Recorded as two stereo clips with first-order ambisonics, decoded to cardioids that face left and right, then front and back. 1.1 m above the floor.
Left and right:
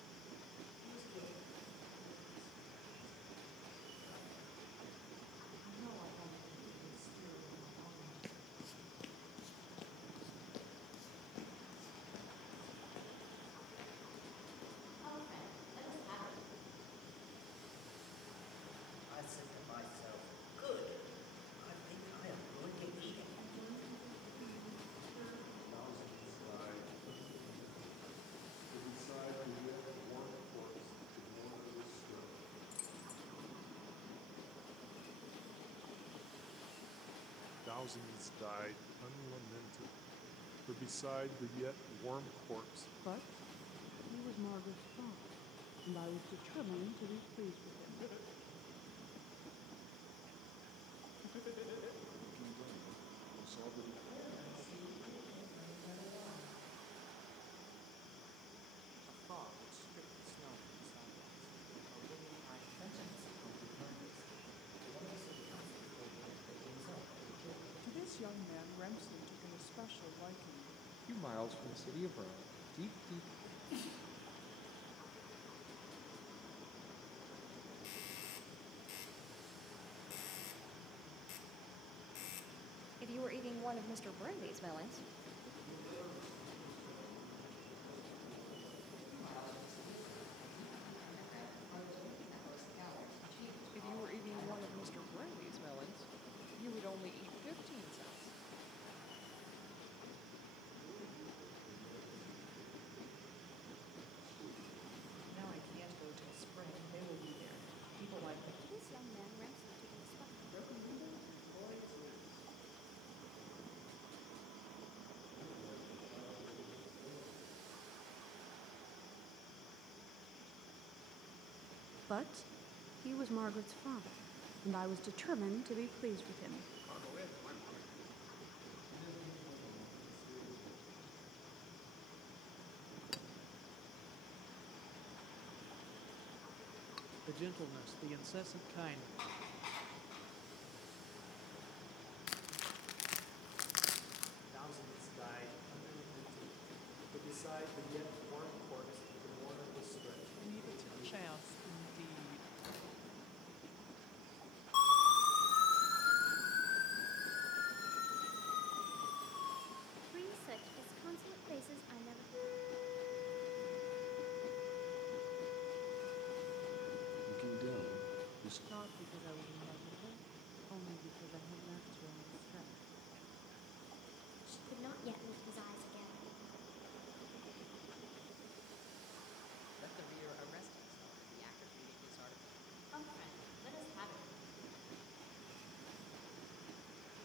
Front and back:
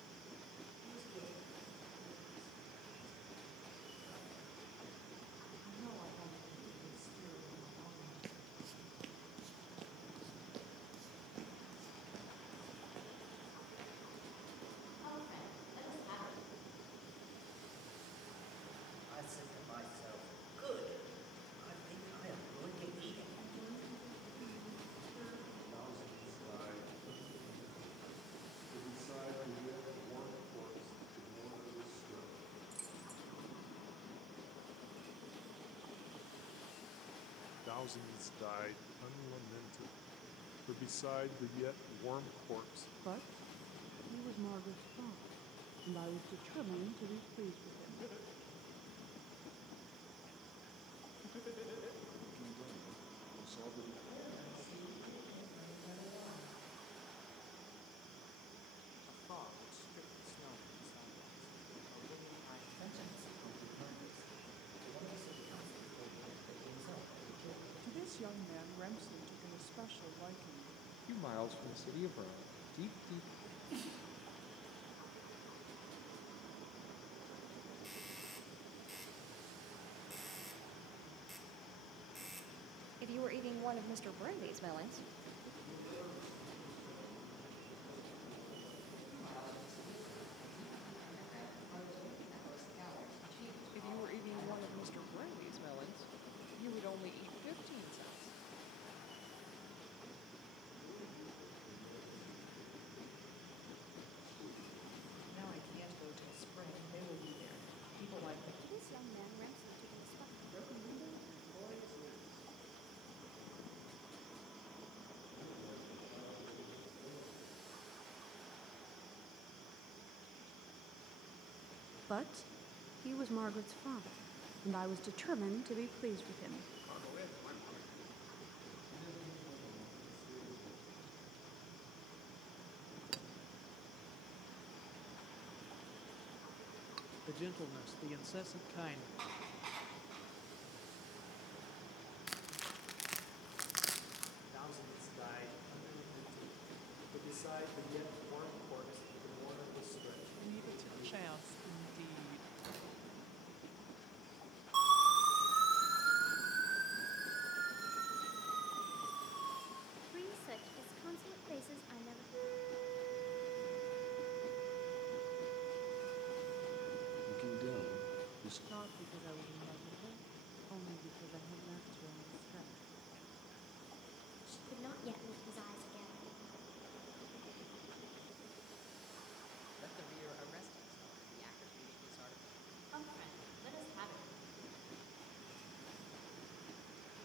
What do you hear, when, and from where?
0.8 s a man speaking: 100° left, 7 m
5.6 s a woman speaking: 110° right, 5 m
8.2 s footsteps: 165° right, 1.1 m; by 14.8 s 120° left, 6.5 m
15.0 s a woman speaking: 20° left, 7.5 m
19.1 s a man speaking: 115° left, 4.5 m
23.3 s a woman speaking: 80° right, 4 m
25.7 s a man speaking: 105° left, 2.5 m
32.7 s keys jangling: 95° left, 1.8 m
37.7 s a man speaking: 10° right, 0.5 m
43.0 s a woman speaking: 130° left, 0.6 m
48.0 s laughter: 70° left, 2 m
52.2 s a man speaking: 110° right, 1.8 m
54.0 s a woman speaking: 30° left, 7.5 m
59.1 s a man speaking: 40° right, 1.7 m
62.7 s a man speaking: 165° right, 5.5 m
67.8 s a woman speaking: 130° left, 1.0 m
71.1 s a man speaking: 15° left, 0.9 m
73.4 s a sneeze: 115° left, 3.5 m
77.8 s a doorbell: 90° left, 1.8 m
83.0 s a woman speaking: 170° right, 1.1 m
85.6 s a man speaking: 35° right, 10 m
89.1 s a man speaking: 60° left, 7 m
93.8 s a woman speaking: 10° left, 0.6 m
100.7 s a man speaking: 35° right, 4 m
105.3 s a woman speaking: 45° right, 2.5 m
108.6 s a woman speaking: 175° right, 0.9 m
110.4 s a woman speaking: 110° left, 3 m
115.3 s a man speaking: 35° right, 7 m
122.1 s a woman speaking: 120° right, 0.5 m
126.8 s a man speaking: 15° left, 2 m
128.9 s a man speaking: 70° left, 6.5 m
133.1 s a clink: 170° left, 0.5 m
137.3 s a man speaking: 75° right, 0.6 m
139.2 s dishes clattering: 120° left, 6.5 m
142.3 s tearing paper: 90° left, 1.0 m
144.5 s a man speaking: 10° left, 2.5 m
150.4 s a woman speaking: 160° left, 0.5 m
152.6 s tearing paper: 135° left, 5.5 m
154.7 s a siren: 115° left, 8.5 m; by 159.7 s 95° left, 7 m
160.1 s a woman speaking: 70° right, 0.6 m
162.3 s a flute: 145° left, 1.0 m
167.3 s a man speaking: 115° right, 1.6 m
168.7 s a woman speaking: 120° right, 0.6 m
174.5 s a woman speaking: 65° left, 2.0 m
179.8 s a man speaking: 75° left, 1.4 m
182.9 s a woman speaking: 150° left, 3 m